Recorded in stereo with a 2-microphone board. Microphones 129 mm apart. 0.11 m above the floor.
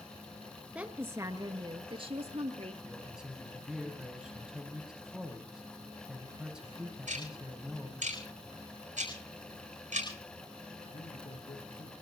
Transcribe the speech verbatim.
Then Cassandra knew that she was hungry. So that the deer branch told me to follow it, and the parts of Freetown there are no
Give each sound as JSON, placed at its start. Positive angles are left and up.
{"t": 0.8, "sound": "a woman speaking", "side_deg": -10, "distance_m": 1.7}
{"t": 2.8, "sound": "a man speaking", "side_deg": -5, "distance_m": 6.0}
{"t": 7.1, "sound": "ticking", "side_deg": -80, "distance_m": 8.5}
{"t": 10.9, "sound": "a man speaking", "side_deg": 80, "distance_m": 9.5}